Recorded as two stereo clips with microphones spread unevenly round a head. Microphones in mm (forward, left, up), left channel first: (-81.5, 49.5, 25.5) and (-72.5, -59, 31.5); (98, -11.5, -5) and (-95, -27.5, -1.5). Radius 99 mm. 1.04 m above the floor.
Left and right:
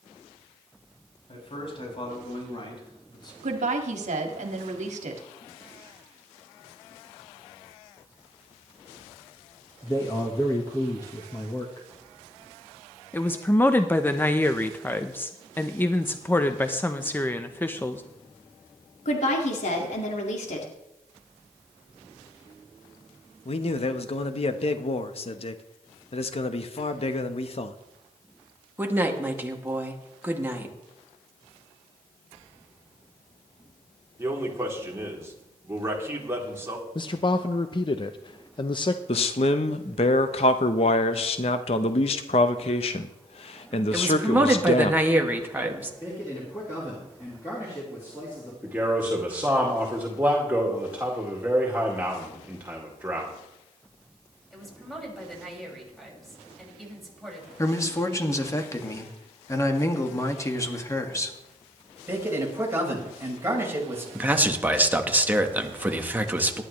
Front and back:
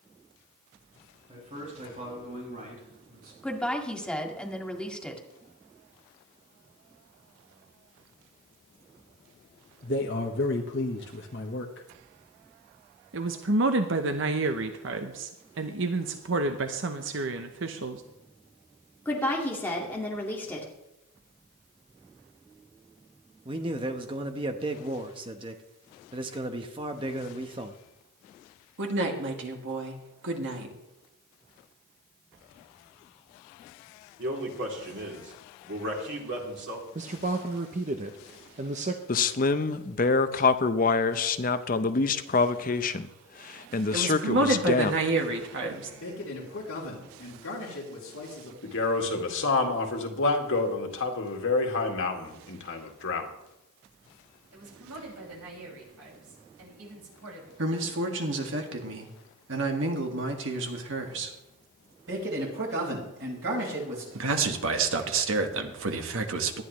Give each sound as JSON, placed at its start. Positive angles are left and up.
{"t": 1.3, "sound": "a man speaking", "azimuth_deg": 125, "distance_m": 7.0}
{"t": 3.4, "sound": "a woman speaking", "azimuth_deg": -80, "distance_m": 1.9}
{"t": 9.8, "sound": "a man speaking", "azimuth_deg": 30, "distance_m": 1.3}
{"t": 13.1, "sound": "a woman speaking", "azimuth_deg": 165, "distance_m": 0.8}
{"t": 19.1, "sound": "a woman speaking", "azimuth_deg": 85, "distance_m": 2.0}
{"t": 23.4, "sound": "a man speaking", "azimuth_deg": 120, "distance_m": 1.0}
{"t": 28.8, "sound": "a woman speaking", "azimuth_deg": -155, "distance_m": 2.5}
{"t": 34.2, "sound": "a man speaking", "azimuth_deg": -150, "distance_m": 3.0}
{"t": 37.0, "sound": "a man speaking", "azimuth_deg": 130, "distance_m": 0.8}
{"t": 39.1, "sound": "a man speaking", "azimuth_deg": 55, "distance_m": 0.7}
{"t": 43.9, "sound": "a woman speaking", "azimuth_deg": -160, "distance_m": 2.0}
{"t": 46.0, "sound": "a man speaking", "azimuth_deg": 25, "distance_m": 3.5}
{"t": 48.6, "sound": "a man speaking", "azimuth_deg": -5, "distance_m": 2.0}
{"t": 54.5, "sound": "a woman speaking", "azimuth_deg": -175, "distance_m": 6.0}
{"t": 57.6, "sound": "a man speaking", "azimuth_deg": 155, "distance_m": 1.9}
{"t": 62.1, "sound": "a man speaking", "azimuth_deg": -150, "distance_m": 5.0}
{"t": 64.2, "sound": "a man speaking", "azimuth_deg": -160, "distance_m": 1.5}